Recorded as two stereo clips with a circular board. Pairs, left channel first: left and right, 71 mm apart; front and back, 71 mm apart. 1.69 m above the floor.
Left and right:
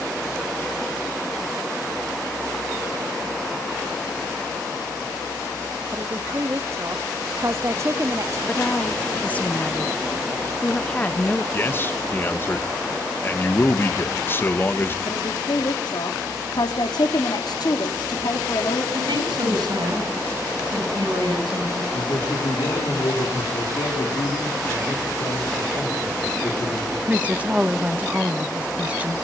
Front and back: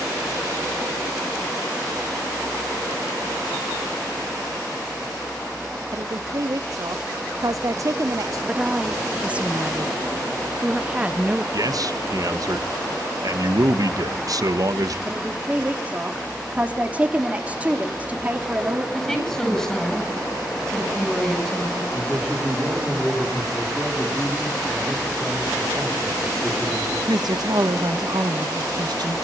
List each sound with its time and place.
5.9 s a woman speaking: 140° right, 0.7 m
8.5 s a woman speaking: 130° left, 0.6 m
11.5 s a man speaking: 150° left, 1.7 m
15.1 s a woman speaking: 110° left, 3.5 m
18.9 s a woman speaking: 80° right, 9 m
21.9 s a man speaking: 100° left, 5.5 m
27.1 s a woman speaking: 160° right, 2.0 m